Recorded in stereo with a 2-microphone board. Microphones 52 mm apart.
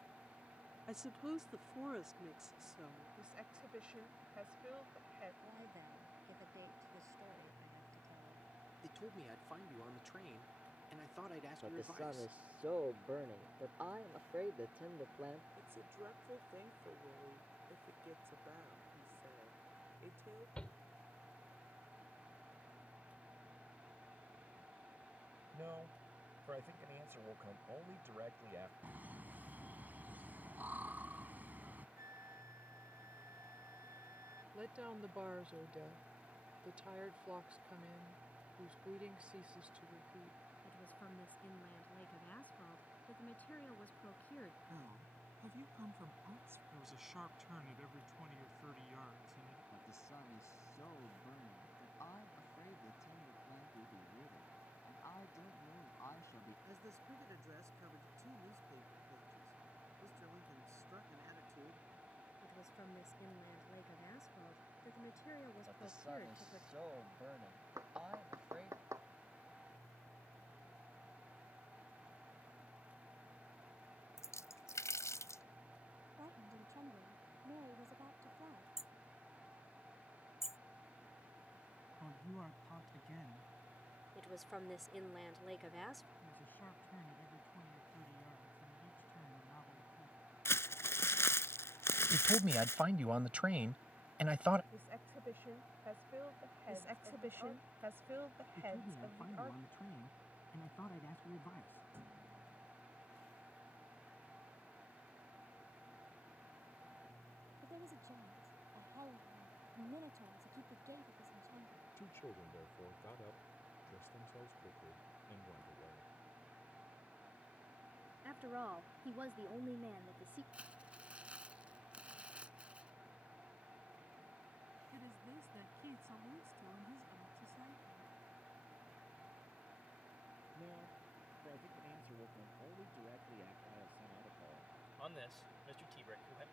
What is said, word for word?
I suppose the forest makes it so. This exhibition has filled the head. Why then give a date to the story I have to tell? They told me I'd find you on the train, and I thought I'd ask but your advice. But the sun is so burning that I am afraid the timber plant... It's a dreadful thing for Willie if it gets about, he said. It did? No, for I think an answer will come only directly after. Let down the bars, O death. The tired flocks come in, whose greeting ceases to repeat. It was from this inland lake of asphalt that the material was procured. Well, have you come from Oxford? There was a sharp turn at every twenty or thirty yards, and it... But the sun is so burning that I'm afraid the timber plant will be withered, and I don't know if I shall be... As this cricket address covered two newspaper pages, Mister Lincoln struck an attitude. It was from this inland lake of asphalt that the material was but procured. But the sun is so burning. I'm afraid... Frightened and trembling, Mary was about to fly. Oh, you are caught again. It was from this inland lake of asphalt. There was a sharp turn at every twenty or thirty yards, and at each turn a novel effect. They told me I'd find you on the train, and I thought... This exhibition has filled the heads... This exhibition has filled the heads of the art... They told me I'd find you on the train, and I thought I'd ask your advice. There was a giant, a howler, and minotaur to keep the gate of this enchanted. Two children, therefore, got up, dressed themselves quickly, and went away. After all, he was the only man that the secret... It is this that Keats alludes to in his ode to Psyche. No, for I think an answer will come only directly after I have sent out a call. On this, Mister Tebrick, who had...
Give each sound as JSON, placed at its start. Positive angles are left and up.
{"t": 0.9, "sound": "a woman speaking", "side_deg": -10}
{"t": 3.2, "sound": "a woman speaking", "side_deg": -20}
{"t": 5.4, "sound": "a woman speaking", "side_deg": -85}
{"t": 8.8, "sound": "a man speaking", "side_deg": -5}
{"t": 11.6, "sound": "a man speaking", "side_deg": -30}
{"t": 15.6, "sound": "a woman speaking", "side_deg": -50}
{"t": 20.6, "sound": "a shout", "side_deg": 25}
{"t": 25.5, "sound": "a man speaking", "side_deg": -50}
{"t": 28.8, "sound": "laughter", "side_deg": -35}
{"t": 32.0, "sound": "a flute", "side_deg": -80}
{"t": 34.5, "sound": "a woman speaking", "side_deg": -25}
{"t": 40.6, "sound": "a woman speaking", "side_deg": 30}
{"t": 44.7, "sound": "a woman speaking", "side_deg": -50}
{"t": 46.7, "sound": "a man speaking", "side_deg": -10}
{"t": 49.7, "sound": "a man speaking", "side_deg": 70}
{"t": 56.6, "sound": "a man speaking", "side_deg": -70}
{"t": 62.4, "sound": "a woman speaking", "side_deg": 80}
{"t": 65.7, "sound": "a man speaking", "side_deg": -15}
{"t": 67.8, "sound": "knocking", "side_deg": -75}
{"t": 74.2, "sound": "a splash", "side_deg": 75}
{"t": 76.2, "sound": "a woman speaking", "side_deg": -85}
{"t": 78.8, "sound": "hammering", "side_deg": -10}
{"t": 82.0, "sound": "a man speaking", "side_deg": 0}
{"t": 84.2, "sound": "a woman speaking", "side_deg": 0}
{"t": 86.2, "sound": "a man speaking", "side_deg": 35}
{"t": 90.5, "sound": "crumpling", "side_deg": 60}
{"t": 92.1, "sound": "a man speaking", "side_deg": -25}
{"t": 94.7, "sound": "a woman speaking", "side_deg": -45}
{"t": 96.7, "sound": "a woman speaking", "side_deg": -45}
{"t": 98.5, "sound": "a man speaking", "side_deg": 45}
{"t": 101.9, "sound": "a thud", "side_deg": -40}
{"t": 107.6, "sound": "a woman speaking", "side_deg": -85}
{"t": 112.0, "sound": "a man speaking", "side_deg": 55}
{"t": 118.2, "sound": "a woman speaking", "side_deg": -30}
{"t": 120.5, "sound": "crumpling", "side_deg": -20}
{"t": 124.9, "sound": "a woman speaking", "side_deg": -50}
{"t": 130.6, "sound": "a man speaking", "side_deg": -30}
{"t": 135.0, "sound": "a man speaking", "side_deg": 5}